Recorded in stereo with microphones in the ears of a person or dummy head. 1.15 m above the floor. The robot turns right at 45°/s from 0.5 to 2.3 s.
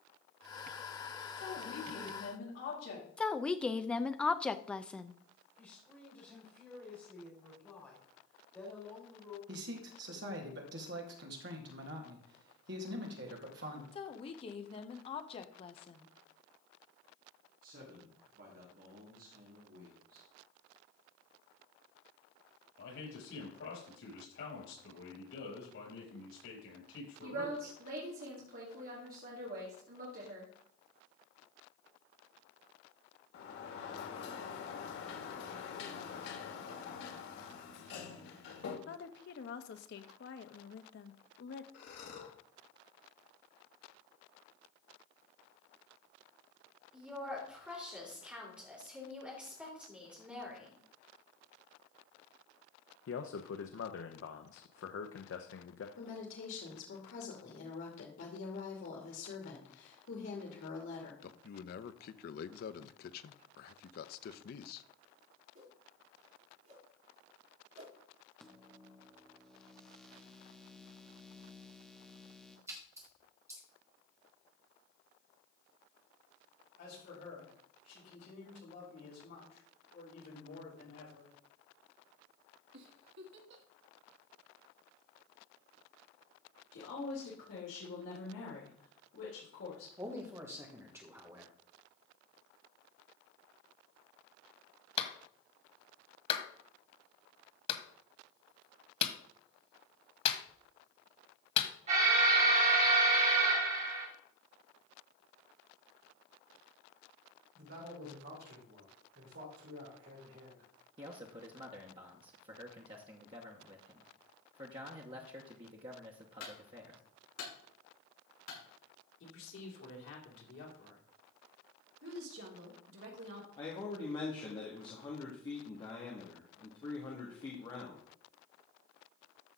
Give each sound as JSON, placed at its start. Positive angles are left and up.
{"t": 1.4, "sound": "a woman speaking", "azimuth_deg": 65, "distance_m": 6.0}
{"t": 3.2, "sound": "a woman speaking", "side_deg": 5, "distance_m": 0.5}
{"t": 5.6, "sound": "a woman speaking", "side_deg": 10, "distance_m": 4.0}
{"t": 9.5, "sound": "a man speaking", "side_deg": -60, "distance_m": 2.0}
{"t": 13.9, "sound": "a woman speaking", "side_deg": 30, "distance_m": 1.0}
{"t": 17.6, "sound": "a man speaking", "side_deg": -50, "distance_m": 2.5}
{"t": 22.8, "sound": "a man speaking", "side_deg": 80, "distance_m": 6.5}
{"t": 27.2, "sound": "a woman speaking", "side_deg": -50, "distance_m": 2.0}
{"t": 33.3, "sound": "a sliding door", "side_deg": 75, "distance_m": 1.8}
{"t": 38.9, "sound": "a woman speaking", "side_deg": 65, "distance_m": 1.1}
{"t": 41.7, "sound": "breathing", "side_deg": 70, "distance_m": 3.0}
{"t": 46.9, "sound": "a woman speaking", "side_deg": -5, "distance_m": 4.0}
{"t": 53.1, "sound": "a man speaking", "side_deg": 80, "distance_m": 1.0}
{"t": 56.0, "sound": "a woman speaking", "side_deg": 75, "distance_m": 2.5}
{"t": 61.2, "sound": "a man speaking", "side_deg": 60, "distance_m": 0.8}
{"t": 65.5, "sound": "a whoosh", "side_deg": -50, "distance_m": 5.5}
{"t": 68.4, "sound": "a microwave", "side_deg": 5, "distance_m": 1.1}
{"t": 72.7, "sound": "a splash", "side_deg": -20, "distance_m": 1.5}
{"t": 76.8, "sound": "a man speaking", "side_deg": 60, "distance_m": 7.0}
{"t": 82.7, "sound": "a giggle", "side_deg": -75, "distance_m": 1.6}
{"t": 86.7, "sound": "a woman speaking", "side_deg": 80, "distance_m": 3.0}
{"t": 90.0, "sound": "a man speaking", "side_deg": -15, "distance_m": 1.5}
{"t": 95.0, "sound": "a clap", "side_deg": 35, "distance_m": 1.4}
{"t": 101.9, "sound": "an alarm", "side_deg": -40, "distance_m": 3.5}
{"t": 107.5, "sound": "a man speaking", "side_deg": -55, "distance_m": 4.5}
{"t": 111.0, "sound": "a man speaking", "side_deg": -30, "distance_m": 0.9}
{"t": 116.4, "sound": "a clunk", "side_deg": 75, "distance_m": 7.0}
{"t": 119.2, "sound": "a man speaking", "side_deg": 85, "distance_m": 2.5}
{"t": 122.0, "sound": "a woman speaking", "side_deg": -75, "distance_m": 3.0}
{"t": 123.6, "sound": "a man speaking", "side_deg": 25, "distance_m": 1.9}